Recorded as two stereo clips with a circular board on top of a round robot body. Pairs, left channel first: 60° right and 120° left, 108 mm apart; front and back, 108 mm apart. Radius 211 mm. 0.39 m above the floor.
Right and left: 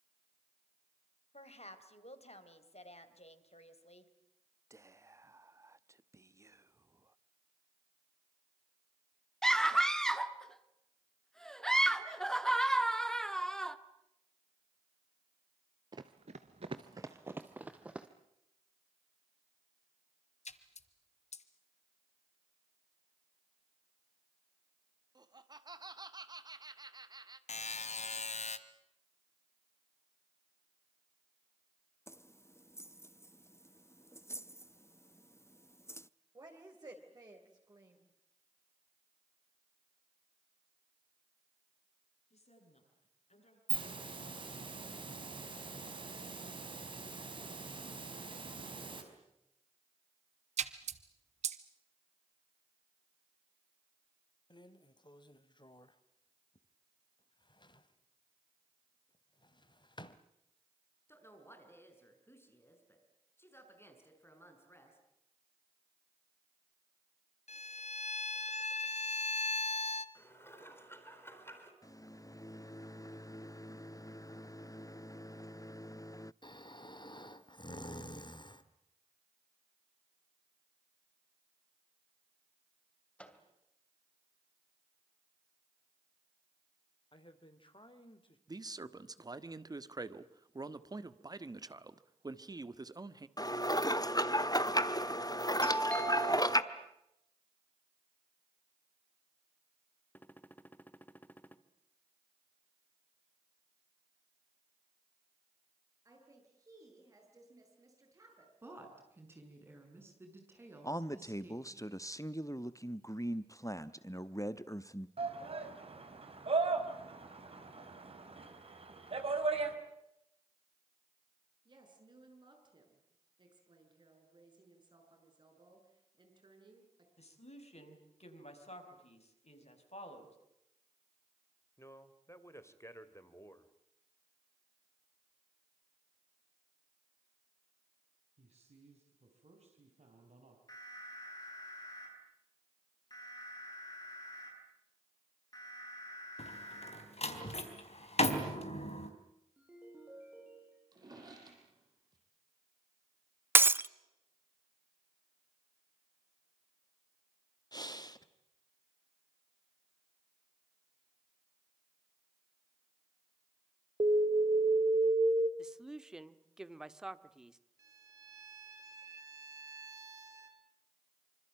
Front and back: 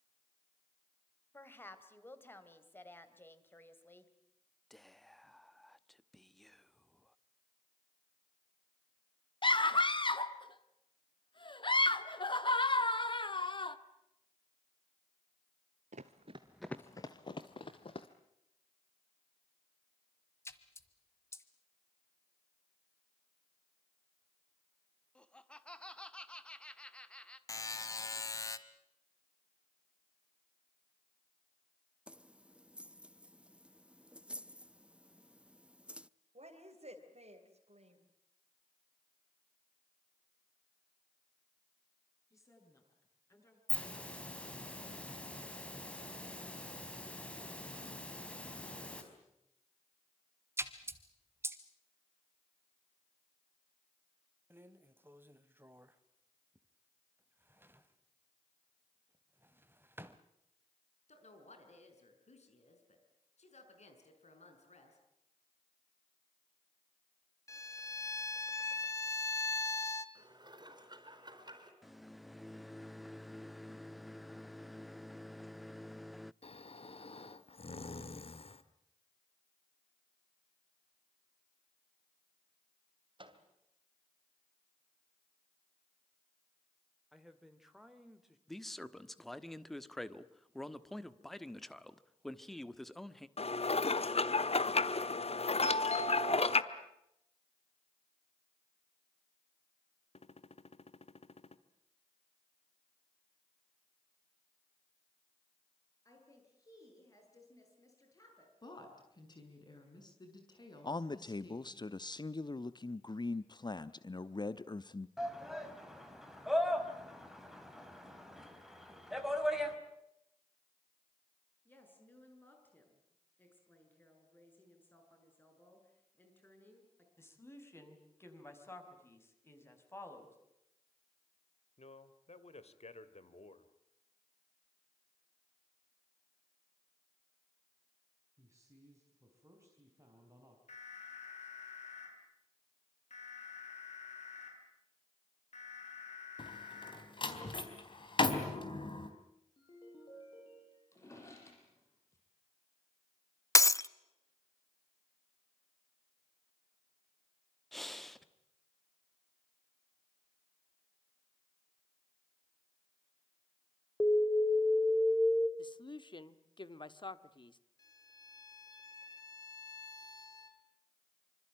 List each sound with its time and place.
1.3 s a woman speaking: 70° right, 3 m
4.7 s whispering: 85° left, 1.1 m
9.4 s a scream: 25° left, 2 m
15.9 s running footsteps: 175° left, 0.7 m; by 18.1 s 40° left, 1.8 m
20.4 s a splash: 70° right, 1.6 m
25.1 s laughter: 80° left, 2 m
27.5 s a buzzer: 60° right, 1.3 m
32.1 s keys jangling: 105° right, 0.9 m
36.4 s a woman speaking: 170° left, 3.5 m
42.3 s a woman speaking: 65° right, 10 m
43.7 s a hiss: 80° left, 5 m
50.6 s a splash: 110° left, 1.0 m
54.5 s a drawer: 110° right, 1.2 m
61.1 s a woman speaking: 10° left, 6 m
67.5 s a violin: 65° right, 1.4 m
70.2 s dishes clattering: 130° right, 4.5 m
71.8 s a microwave: 90° right, 0.6 m
76.4 s snoring: 20° right, 1.7 m
83.2 s a microwave: 140° right, 3 m
87.1 s a man speaking: 95° right, 2.0 m
88.5 s a man speaking: 85° left, 1.7 m
93.4 s dishes clattering: 10° right, 1.3 m
95.6 s a doorbell: 20° left, 7 m
100.2 s a gunshot: 15° left, 1.4 m
106.0 s a woman speaking: 60° left, 9 m
108.6 s a woman speaking: 50° left, 7.5 m
110.8 s a man speaking: 15° right, 1.0 m
115.2 s a shout: 95° left, 4.5 m
121.7 s a woman speaking: 75° left, 7 m
127.2 s a man speaking: 65° right, 5.5 m
131.8 s a man speaking: 5° left, 2.5 m
138.4 s a man speaking: 115° left, 4.5 m
140.7 s an alarm: 5° right, 9.5 m
146.4 s a door slam: 45° right, 4 m
149.6 s a ringtone: 45° left, 9 m
150.9 s a drawer: 65° left, 6 m
153.6 s breaking glass: 55° left, 0.8 m
157.7 s breathing: 85° right, 1.8 m
164.0 s an alarm: 75° left, 2.5 m
165.6 s a man speaking: 35° left, 1.4 m
167.8 s a violin: 60° left, 2 m